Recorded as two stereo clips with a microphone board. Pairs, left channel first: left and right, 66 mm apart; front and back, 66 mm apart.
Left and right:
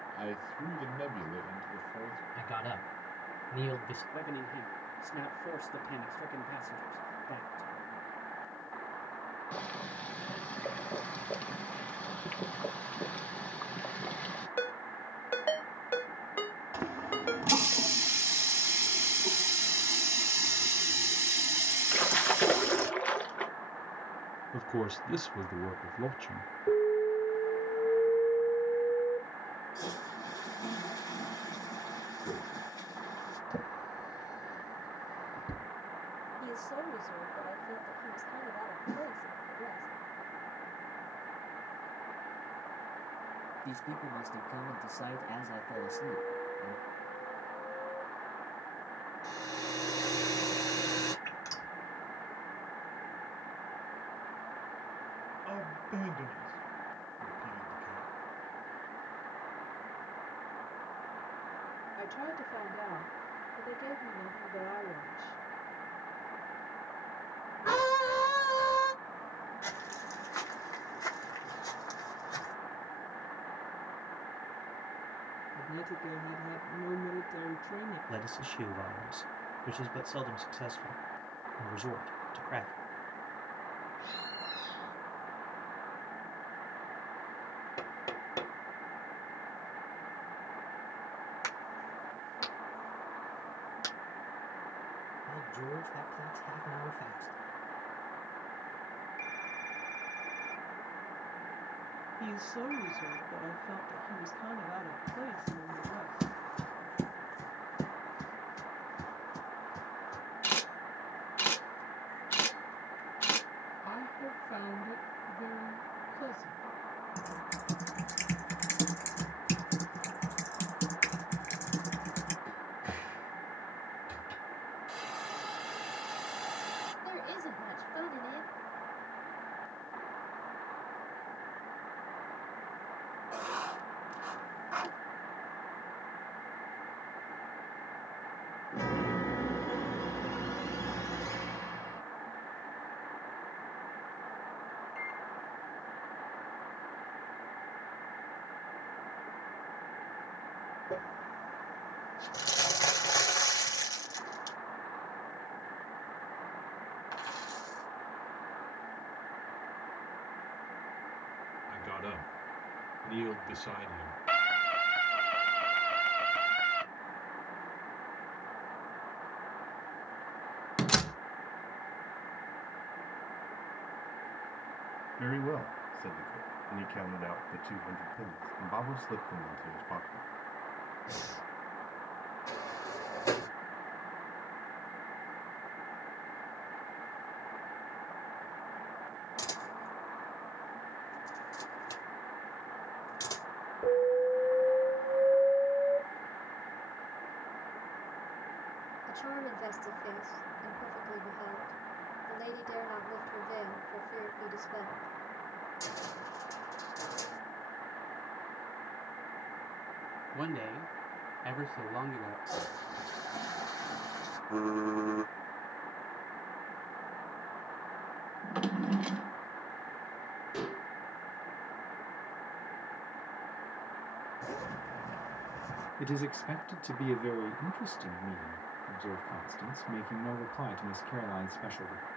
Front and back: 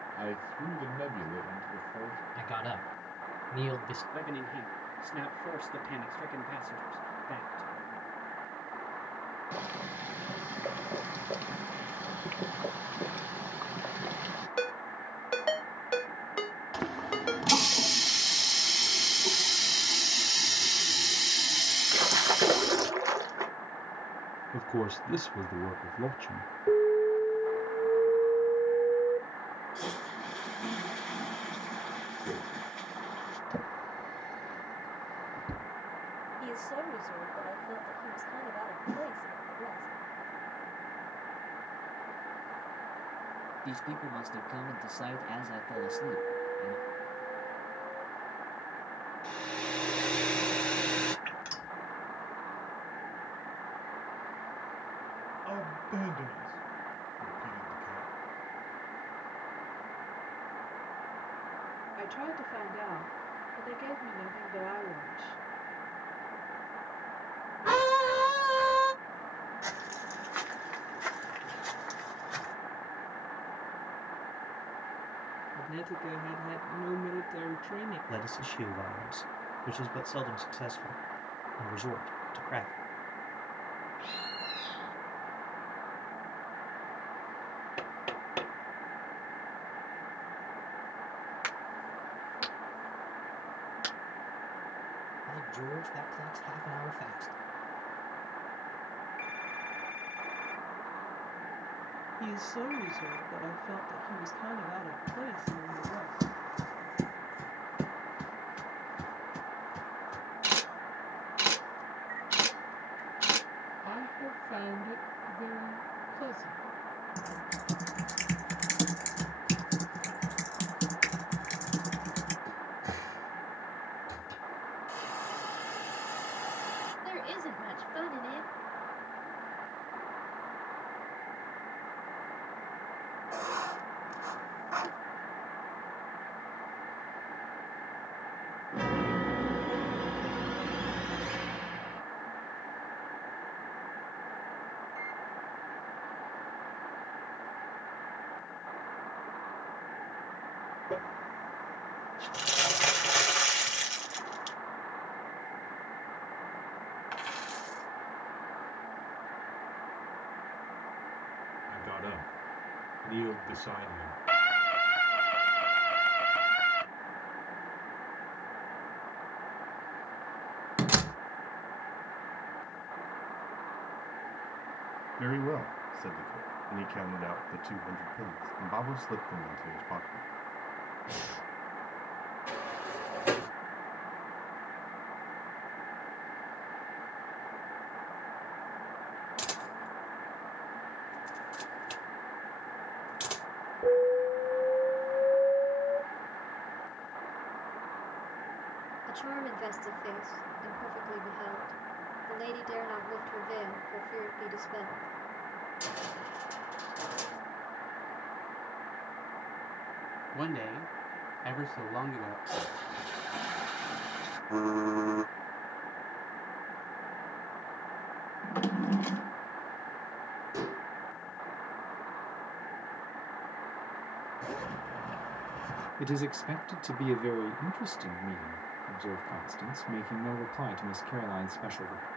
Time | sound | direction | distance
0.1 | a man speaking | 165° right | 1.1 m
2.4 | a man speaking | 65° left | 1.3 m
4.1 | a man speaking | 115° left | 2 m
9.5 | boiling | 140° left | 0.8 m
14.6 | a ringtone | 70° left | 0.8 m
16.7 | a running tap | 90° right | 0.9 m
21.9 | a splash | 155° left | 0.7 m
24.5 | a man speaking | 25° left | 1.0 m
26.7 | an alarm | 125° left | 2.5 m
29.8 | a toilet flushing | 85° left | 3.5 m
33.5 | a drawer | 85° left | 4.5 m
36.4 | a woman speaking | 95° left | 3.5 m
38.9 | a whoosh | 125° left | 2.5 m
43.6 | a man speaking | 110° left | 1.4 m
45.8 | an alarm | 90° left | 2.5 m
49.2 | a hair dryer | 75° left | 2.5 m
51.2 | dripping | 110° left | 2.5 m
55.5 | a man speaking | 135° right | 1.3 m
62.0 | a woman speaking | 100° left | 2.5 m
67.6 | a scream | 120° left | 2.5 m
69.6 | footsteps | 140° left | 1.7 m
75.5 | a woman speaking | 90° left | 4.5 m
78.1 | a man speaking | 45° right | 1.1 m
84.0 | a bird | 100° left | 3 m
87.8 | knocking | 105° left | 4.5 m
91.4 | a crack | 120° left | 3 m
95.3 | a man speaking | 85° left | 1.8 m
99.2 | a phone ringing | 110° left | 4.5 m
102.2 | a woman speaking | 110° right | 1.1 m
105.1 | footsteps | 120° right | 1.0 m
110.4 | a camera shutter | 135° left | 1.8 m
113.8 | a woman speaking | 130° left | 2.5 m
117.2 | typing on a keyboard | 65° left | 2 m
122.5 | a cupboard door | 155° right | 1.3 m
124.9 | a hiss | 20° right | 1.4 m
127.0 | a woman speaking | 80° left | 2.0 m
133.3 | writing | 145° right | 1.4 m
138.7 | a chime | 110° left | 1.9 m
144.9 | a microwave | 170° right | 1.5 m
150.9 | crumpling | 100° left | 3.5 m
157.1 | a dropped coin | 85° left | 2.5 m
161.7 | a man speaking | 165° right | 1.8 m
164.3 | a scream | 40° left | 1.7 m
170.8 | a door slam | 160° left | 1.2 m
175.2 | a man speaking | 120° left | 1.2 m
181.1 | breathing | 120° left | 1.9 m
182.5 | a sliding door | 120° left | 3.5 m
189.4 | a camera shutter | 105° left | 3 m
193.8 | an alarm | 120° left | 2.5 m
199.1 | a woman speaking | 100° left | 3 m
205.8 | a cupboard door | 115° left | 3 m
210.3 | a man speaking | 65° right | 1.4 m
212.5 | a toilet flushing | 105° left | 4.5 m
214.5 | typing on a keyboard | 140° right | 0.7 m
218.4 | a drawer | 30° right | 0.6 m
220.5 | dishes clattering | 170° right | 1.3 m
224.4 | a zipper | 75° left | 2 m
226.0 | a man speaking | 125° left | 1.6 m